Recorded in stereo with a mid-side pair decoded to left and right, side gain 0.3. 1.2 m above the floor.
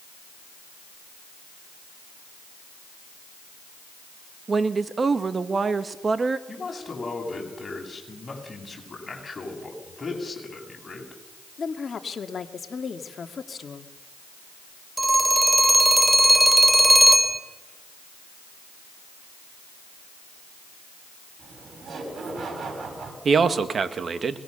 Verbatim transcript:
When it is over, the wires splutter. You must allow that there's nothing supernatural about this, at any rate. Then perhaps she would like this valise for a footstool. He also calculated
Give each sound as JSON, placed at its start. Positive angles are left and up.
{"t": 4.5, "sound": "a woman speaking", "azimuth_deg": -50, "distance_m": 1.7}
{"t": 6.5, "sound": "a man speaking", "azimuth_deg": 40, "distance_m": 8.0}
{"t": 11.6, "sound": "a woman speaking", "azimuth_deg": 55, "distance_m": 2.0}
{"t": 15.0, "sound": "a phone ringing", "azimuth_deg": -15, "distance_m": 4.0}
{"t": 21.4, "sound": "laughter", "azimuth_deg": -65, "distance_m": 7.5}
{"t": 23.2, "sound": "a man speaking", "azimuth_deg": -65, "distance_m": 1.9}